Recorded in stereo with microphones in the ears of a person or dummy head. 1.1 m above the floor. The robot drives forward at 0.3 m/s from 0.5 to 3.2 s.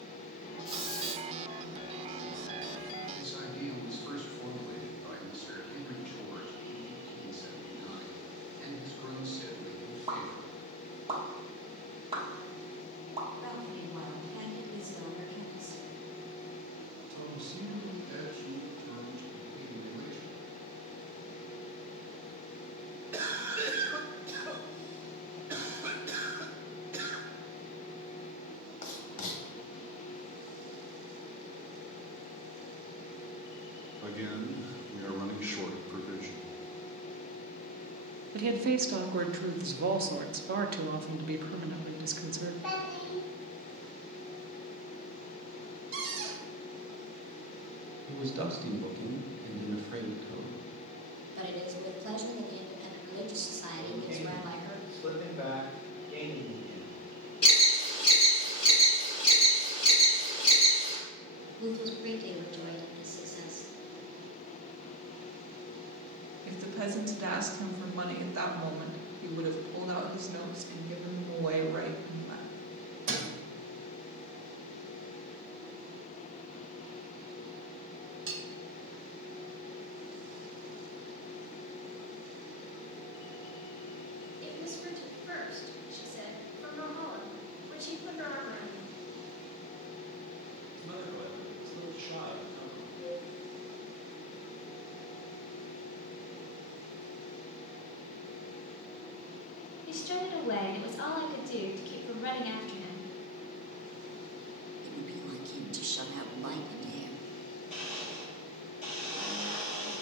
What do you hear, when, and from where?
0.7 s a hiss: centre (ahead or behind), 0.9 m
3.1 s a man speaking: 5° left (ahead or behind), 2 m
10.1 s a pop: 25° right (ahead or behind), 1.1 m
13.4 s a woman speaking: 5° left (ahead or behind), 1.9 m
17.1 s a man speaking: 75° right (ahead or behind), 1.7 m
23.1 s a cough: 10° right (ahead or behind), 0.6 m
28.8 s writing: 45° left (ahead or behind), 0.8 m
34.0 s a man speaking: 5° right (ahead or behind), 0.9 m
38.3 s a woman speaking: 40° right (ahead or behind), 0.6 m
42.6 s a child speaking: centre (ahead or behind), 2.5 m
45.9 s a cupboard door: 70° right (ahead or behind), 0.9 m
48.1 s a man speaking: 35° right (ahead or behind), 1.2 m
51.4 s a woman speaking: 75° right (ahead or behind), 1.5 m
53.8 s a man speaking: 5° right (ahead or behind), 3 m
57.4 s an alarm: 35° left (ahead or behind), 2 m
61.6 s a woman speaking: 25° right (ahead or behind), 1.3 m
66.5 s a woman speaking: 70° right (ahead or behind), 0.9 m
73.1 s a thud: 65° right (ahead or behind), 1.5 m
78.3 s a bell: 60° right (ahead or behind), 0.9 m
84.4 s a woman speaking: 65° right (ahead or behind), 2.5 m
90.7 s a man speaking: 60° right (ahead or behind), 1.1 m
93.0 s a flute: 20° left (ahead or behind), 2.5 m
99.9 s a woman speaking: 45° left (ahead or behind), 0.7 m
104.8 s a woman speaking: 75° right (ahead or behind), 0.9 m
107.7 s a blender: 5° right (ahead or behind), 2 m